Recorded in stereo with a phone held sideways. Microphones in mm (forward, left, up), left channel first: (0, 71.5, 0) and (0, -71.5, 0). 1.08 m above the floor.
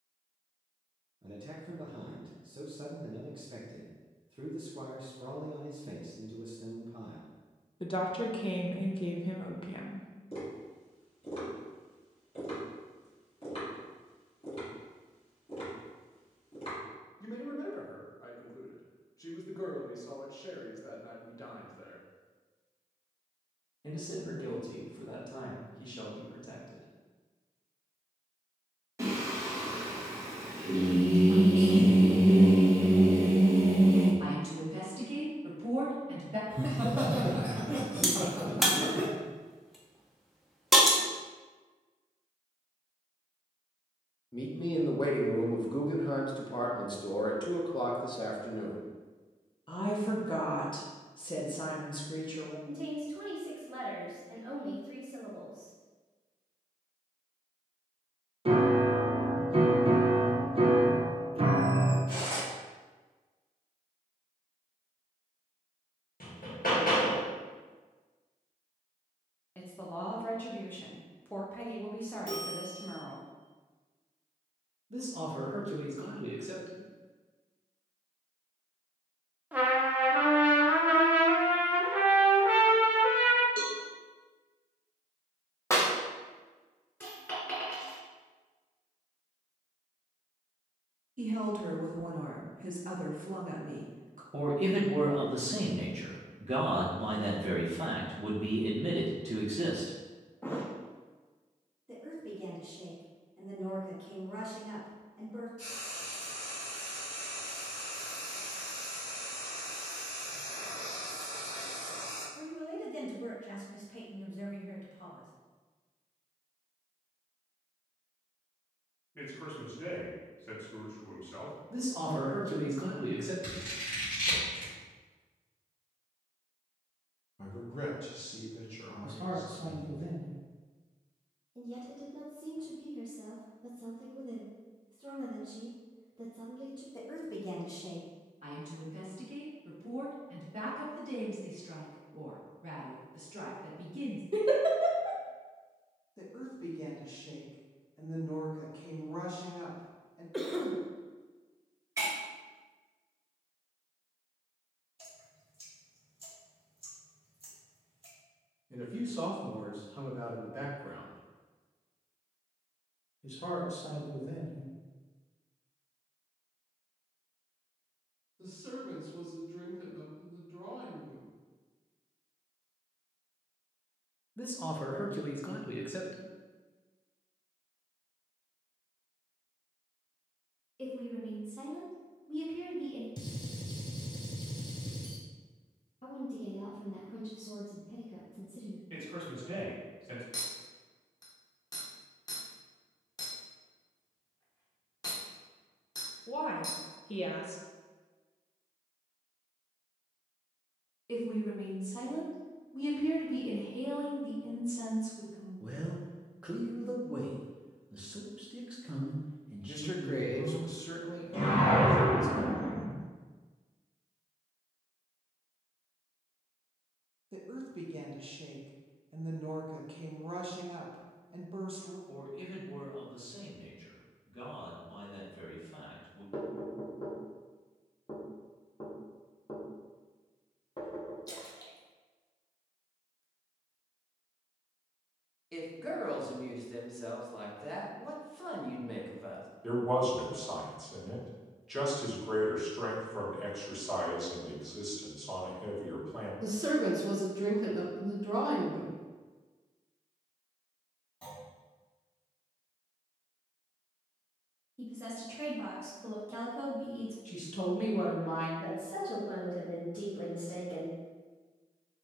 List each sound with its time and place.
1.2 s a man speaking: 35° right (ahead or behind), 0.6 m
7.8 s a woman speaking: 40° left (ahead or behind), 0.5 m
10.3 s tapping: 45° left (ahead or behind), 1.9 m
17.2 s a man speaking: 25° left (ahead or behind), 0.8 m
23.8 s a man speaking: 30° left (ahead or behind), 1.2 m
29.0 s singing: 20° right (ahead or behind), 0.9 m
34.2 s a woman speaking: 50° right (ahead or behind), 1.3 m
36.5 s laughter: 15° right (ahead or behind), 0.6 m
38.0 s a crack: centre (ahead or behind), 0.6 m
44.3 s a man speaking: 35° left (ahead or behind), 0.7 m
49.7 s a woman speaking: 35° left (ahead or behind), 0.8 m
52.7 s a woman speaking: 35° right (ahead or behind), 0.9 m
58.5 s a piano: 45° right (ahead or behind), 0.5 m
62.1 s cutlery clinking: 80° left, 1.7 m
66.2 s hammering: 85° left, 0.8 m
69.5 s a woman speaking: 15° left (ahead or behind), 0.6 m
72.3 s a bell: 70° left (ahead or behind), 1.4 m
74.9 s a man speaking: 50° right (ahead or behind), 0.9 m
79.5 s a trumpet: 10° right (ahead or behind), 0.6 m
83.6 s a cowbell: 80° right, 0.8 m
85.7 s a clap: 20° left (ahead or behind), 0.6 m
87.0 s a dropped coin: 15° left (ahead or behind), 1.3 m
91.2 s a woman speaking: 65° right (ahead or behind), 0.7 m
94.3 s a man speaking: 50° right (ahead or behind), 0.7 m
100.4 s a thud: 15° left (ahead or behind), 0.5 m
101.9 s a woman speaking: 20° right (ahead or behind), 1.6 m
105.6 s frying: 65° left (ahead or behind), 1.9 m
112.3 s a woman speaking: 65° left (ahead or behind), 1.1 m
119.2 s a man speaking: 15° left (ahead or behind), 1.2 m
121.7 s a man speaking: 20° right (ahead or behind), 1.3 m
123.4 s scissors: 75° left (ahead or behind), 1.4 m
127.4 s a man speaking: 45° left (ahead or behind), 0.7 m
129.0 s a man speaking: 75° right (ahead or behind), 1.4 m
131.6 s a woman speaking: 30° right (ahead or behind), 0.8 m
136.9 s a woman speaking: 25° left (ahead or behind), 0.9 m
138.4 s a woman speaking: 60° right (ahead or behind), 1.2 m
144.3 s a giggle: 35° right (ahead or behind), 0.6 m
146.2 s a woman speaking: 25° left (ahead or behind), 1.3 m
150.3 s a cough: centre (ahead or behind), 0.5 m
152.0 s breaking glass: 20° right (ahead or behind), 1.6 m
155.0 s dripping: 45° right (ahead or behind), 1.0 m
158.7 s a man speaking: 20° right (ahead or behind), 1.1 m
163.2 s a man speaking: 55° left (ahead or behind), 1.0 m
168.4 s a woman speaking: 20° right (ahead or behind), 1.7 m
174.4 s a man speaking: 15° left (ahead or behind), 0.5 m
180.8 s a woman speaking: 5° left (ahead or behind), 1.5 m
183.2 s a gunshot: 30° left (ahead or behind), 0.6 m
186.0 s a woman speaking: 60° left (ahead or behind), 0.8 m
188.9 s a man speaking: 40° right (ahead or behind), 1.7 m
190.3 s a clink: 30° left (ahead or behind), 0.9 m
196.3 s a woman speaking: 50° left (ahead or behind), 0.6 m
201.1 s a woman speaking: 25° left (ahead or behind), 1.2 m
205.6 s a man speaking: 10° right (ahead or behind), 0.7 m
209.7 s a man speaking: 25° left (ahead or behind), 0.6 m
211.3 s a whoosh: 45° left (ahead or behind), 0.8 m
217.3 s a woman speaking: 40° right (ahead or behind), 0.6 m
222.1 s a man speaking: 40° left (ahead or behind), 1.3 m
226.3 s knocking: 40° left (ahead or behind), 1.0 m
231.3 s a splash: 25° left (ahead or behind), 0.6 m
235.5 s a woman speaking: centre (ahead or behind), 0.9 m
239.6 s a man speaking: centre (ahead or behind), 1.3 m
246.4 s a woman speaking: 25° right (ahead or behind), 0.7 m
251.2 s a clunk: 5° left (ahead or behind), 1.8 m
254.8 s a woman speaking: 20° right (ahead or behind), 1.4 m
257.2 s a woman speaking: 60° left (ahead or behind), 1.1 m
258.6 s a woman speaking: 70° left (ahead or behind), 1.5 m